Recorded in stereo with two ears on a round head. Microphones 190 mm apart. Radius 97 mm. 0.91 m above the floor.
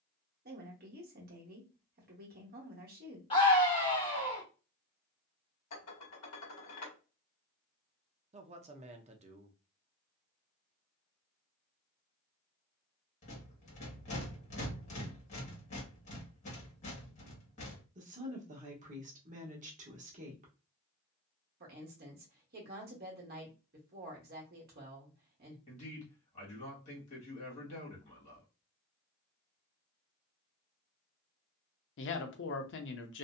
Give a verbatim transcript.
They went after you, said Davy, after we came home with our shoes. So what's a man to do? The son of the high priest managed to escape. For instance, he had gone to bed the night before exactly at twelve, and Indeed, I do not think that you ever doubted my love. He had a poor opinion of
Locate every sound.
0.5 s a woman speaking: 45° right (ahead or behind), 1.1 m
3.3 s a scream: 25° left (ahead or behind), 1.4 m
5.7 s dishes clattering: 85° left, 0.9 m
8.3 s a man speaking: 30° right (ahead or behind), 0.5 m
13.2 s a rattle: 35° left (ahead or behind), 1.5 m
17.9 s a woman speaking: 35° right (ahead or behind), 1.0 m
21.6 s a woman speaking: 45° right (ahead or behind), 1.1 m
25.7 s a man speaking: 35° left (ahead or behind), 1.6 m
32.0 s a man speaking: 60° left (ahead or behind), 0.6 m